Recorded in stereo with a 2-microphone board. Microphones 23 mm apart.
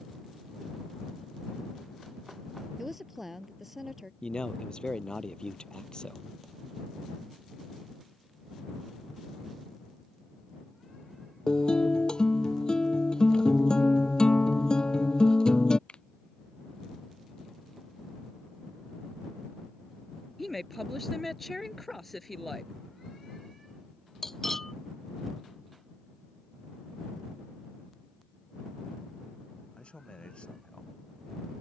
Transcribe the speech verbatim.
It was a plan that the senator... You know, it was very naughty of you to act so. He may publish them at Charing Cross if he liked. I shall manage somehow.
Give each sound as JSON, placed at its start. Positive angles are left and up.
{"t": 2.8, "sound": "a woman speaking", "side_deg": -15}
{"t": 4.2, "sound": "a man speaking", "side_deg": 35}
{"t": 11.5, "sound": "a guitar", "side_deg": 35}
{"t": 15.9, "sound": "a finger snap", "side_deg": 50}
{"t": 20.4, "sound": "a woman speaking", "side_deg": 10}
{"t": 24.2, "sound": "cutlery clinking", "side_deg": 10}
{"t": 29.8, "sound": "a man speaking", "side_deg": 55}